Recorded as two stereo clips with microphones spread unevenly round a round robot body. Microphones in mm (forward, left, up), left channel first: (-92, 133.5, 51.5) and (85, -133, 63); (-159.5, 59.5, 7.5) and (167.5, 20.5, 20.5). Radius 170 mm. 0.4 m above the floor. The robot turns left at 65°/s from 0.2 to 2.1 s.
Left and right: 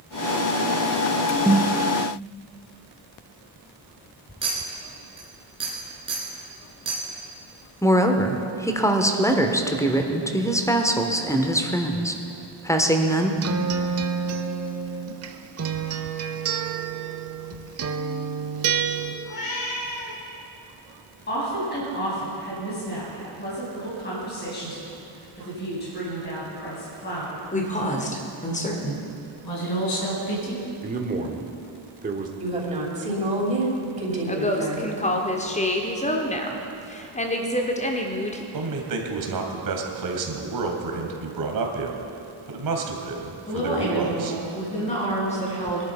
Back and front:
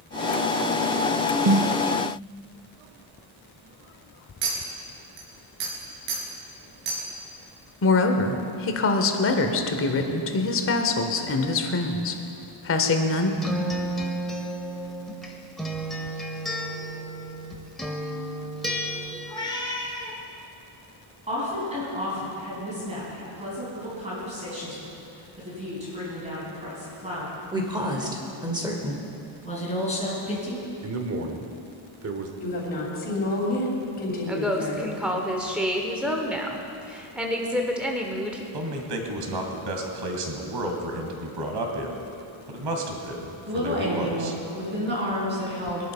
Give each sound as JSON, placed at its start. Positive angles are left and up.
{"t": 1.4, "sound": "a snare drum", "azimuth_deg": 35, "distance_m": 1.3}
{"t": 4.4, "sound": "a clink", "azimuth_deg": 20, "distance_m": 3.5}
{"t": 7.8, "sound": "a woman speaking", "azimuth_deg": -160, "distance_m": 1.3}
{"t": 13.4, "sound": "a guitar", "azimuth_deg": -100, "distance_m": 1.1}
{"t": 19.2, "sound": "a cat meowing", "azimuth_deg": 95, "distance_m": 2.5}
{"t": 21.3, "sound": "a woman speaking", "azimuth_deg": 65, "distance_m": 4.0}
{"t": 27.5, "sound": "a woman speaking", "azimuth_deg": 70, "distance_m": 1.7}
{"t": 29.4, "sound": "a woman speaking", "azimuth_deg": 100, "distance_m": 5.0}
{"t": 30.8, "sound": "a man speaking", "azimuth_deg": -5, "distance_m": 1.4}
{"t": 32.4, "sound": "a woman speaking", "azimuth_deg": -125, "distance_m": 3.0}
{"t": 34.3, "sound": "a woman speaking", "azimuth_deg": 80, "distance_m": 1.2}
{"t": 38.5, "sound": "a man speaking", "azimuth_deg": -30, "distance_m": 2.5}
{"t": 43.5, "sound": "a woman speaking", "azimuth_deg": 55, "distance_m": 5.0}